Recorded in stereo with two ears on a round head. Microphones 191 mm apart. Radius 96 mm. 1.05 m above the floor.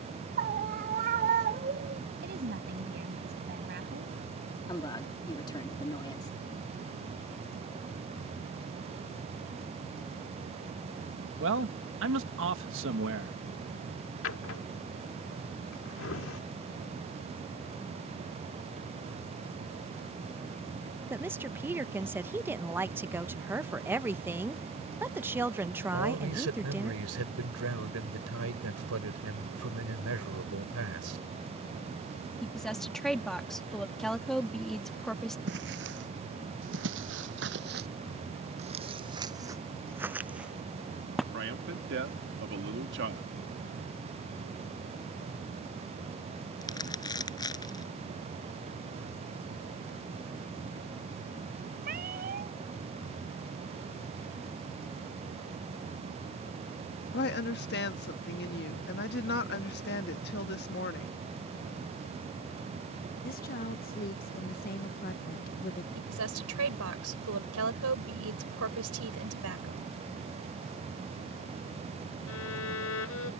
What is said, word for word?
It is nothing here, Missus Van Raffles. Humbug, he returned with annoyance. Well, I must off somewhere. But Mister Peterkin said he didn't like to go to her for everything. Let the children try All and eat their dinner. Memories had been drowned in the tide that flooded him from an immeasurable past. He possessed a trade box full of calico, beads, porpoise... Triumphant death of a little child. I understand something in you, and I did not understand it till this morning. This child sleeps in the same apartment with a... He possessed a trade box full of calico, beads, porpoise teeth, and tobacco.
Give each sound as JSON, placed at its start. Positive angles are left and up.
{"t": 0.4, "sound": "a scream", "side_deg": -45}
{"t": 2.2, "sound": "a woman speaking", "side_deg": -50}
{"t": 4.7, "sound": "a woman speaking", "side_deg": 20}
{"t": 11.4, "sound": "a man speaking", "side_deg": -65}
{"t": 14.2, "sound": "a drawer", "side_deg": 70}
{"t": 21.1, "sound": "a woman speaking", "side_deg": -10}
{"t": 25.9, "sound": "a man speaking", "side_deg": -80}
{"t": 32.4, "sound": "a woman speaking", "side_deg": 0}
{"t": 35.5, "sound": "footsteps", "side_deg": -55}
{"t": 41.3, "sound": "a man speaking", "side_deg": -55}
{"t": 46.6, "sound": "crumpling", "side_deg": 20}
{"t": 51.8, "sound": "a cat meowing", "side_deg": -45}
{"t": 57.1, "sound": "a woman speaking", "side_deg": 50}
{"t": 63.2, "sound": "a woman speaking", "side_deg": 45}
{"t": 66.0, "sound": "a woman speaking", "side_deg": -80}
{"t": 72.3, "sound": "a violin", "side_deg": 75}